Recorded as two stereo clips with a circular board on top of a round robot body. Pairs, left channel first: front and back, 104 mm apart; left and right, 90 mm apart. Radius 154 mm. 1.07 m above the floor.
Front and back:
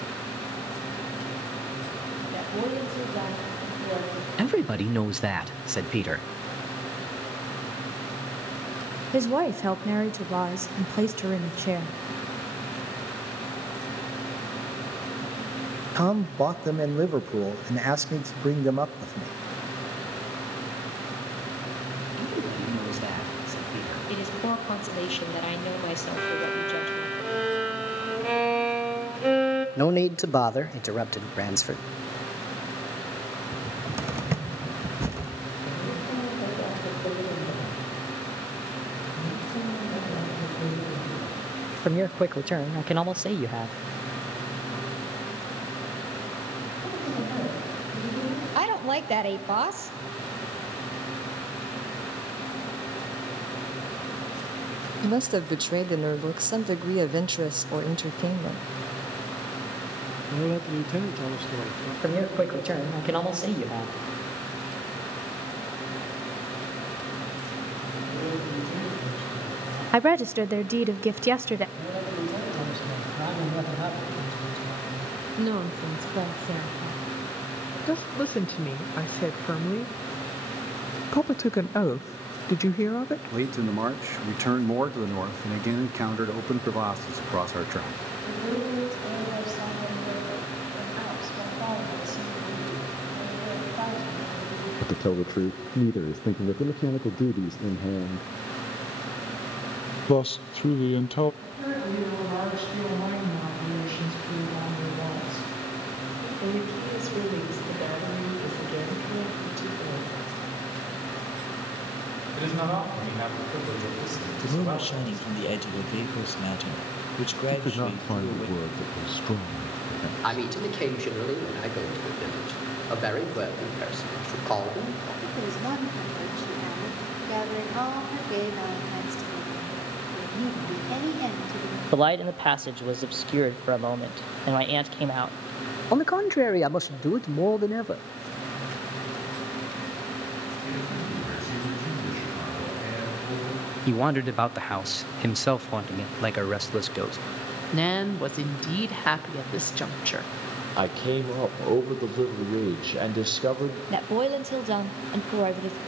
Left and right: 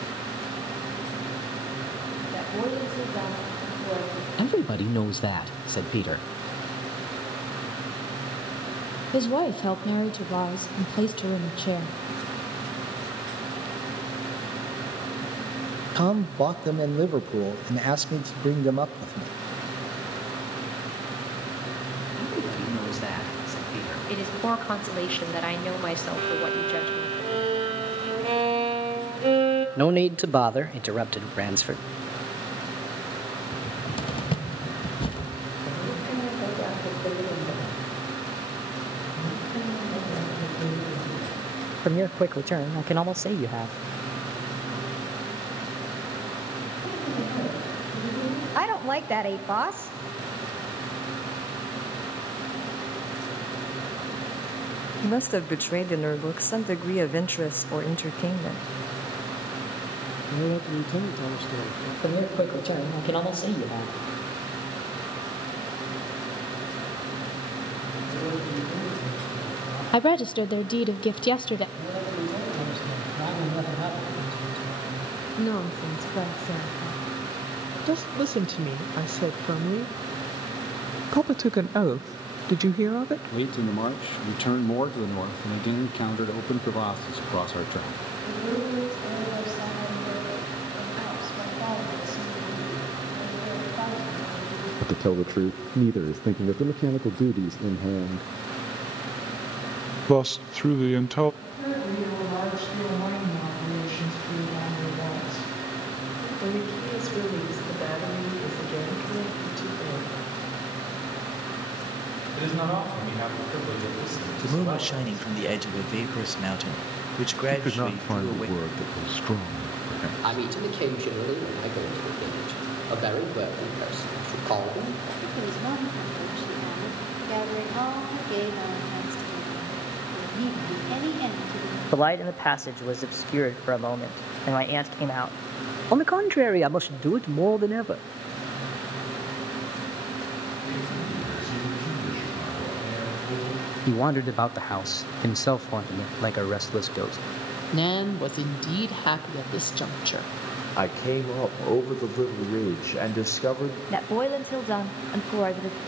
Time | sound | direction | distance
2.3 | a woman speaking | 155° right | 3 m
4.4 | a man speaking | 100° left | 0.7 m
9.1 | a woman speaking | 115° left | 1.3 m
15.9 | a man speaking | 115° right | 0.8 m
22.2 | a man speaking | straight behind | 3.5 m
24.1 | a woman speaking | 15° left | 2 m
26.2 | a violin | 100° right | 1.8 m
29.8 | a man speaking | 35° right | 0.7 m
33.5 | a cupboard door | 115° left | 1.2 m
35.6 | a woman speaking | 35° left | 6 m
39.0 | a woman speaking | 55° left | 7 m
41.9 | a man speaking | 110° right | 0.7 m
46.8 | a woman speaking | 100° left | 9.5 m
48.5 | a woman speaking | 155° right | 0.8 m
55.0 | a woman speaking | 155° left | 0.8 m
60.3 | a man speaking | 100° left | 0.9 m
62.0 | a man speaking | 100° left | 3 m
68.0 | a man speaking | 165° left | 6 m
69.9 | a woman speaking | 115° left | 0.6 m
71.8 | a man speaking | 130° right | 8 m
75.4 | a woman speaking | 140° left | 1.1 m
77.9 | a woman speaking | 75° right | 0.7 m
81.1 | a woman speaking | 55° right | 0.8 m
83.3 | a man speaking | 115° left | 0.8 m
88.2 | a woman speaking | 130° right | 7.5 m
94.8 | a man speaking | 45° right | 0.6 m
100.1 | a man speaking | straight ahead | 0.5 m
101.4 | a woman speaking | 135° left | 8.5 m
106.4 | a woman speaking | straight behind | 5 m
112.4 | a man speaking | 135° right | 8 m
114.4 | a man speaking | 5° right | 1.4 m
117.5 | a man speaking | 20° left | 1.0 m
120.2 | a man speaking | 85° right | 3 m
125.2 | a woman speaking | 120° right | 3 m
131.9 | a man speaking | 150° left | 0.6 m
135.9 | a man speaking | 35° right | 0.6 m
140.6 | a man speaking | 115° left | 10 m
143.9 | a man speaking | 90° left | 0.8 m
147.7 | a woman speaking | 75° left | 1.3 m
150.8 | a man speaking | 145° left | 1.5 m
153.9 | a woman speaking | 160° left | 1.0 m